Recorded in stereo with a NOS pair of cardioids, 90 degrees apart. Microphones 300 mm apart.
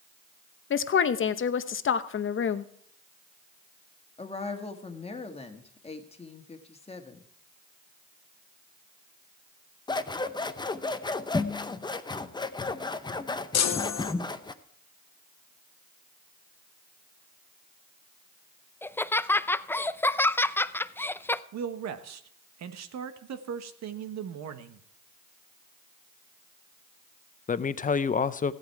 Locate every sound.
0.7 s a woman speaking: 40° left, 0.9 m
4.2 s a woman speaking: 20° left, 1.8 m
9.9 s scissors: 15° left, 0.7 m
13.5 s a chime: 65° left, 1.3 m
18.8 s laughter: 10° left, 0.5 m
21.5 s a man speaking: 60° right, 1.2 m
27.5 s a man speaking: 25° left, 0.7 m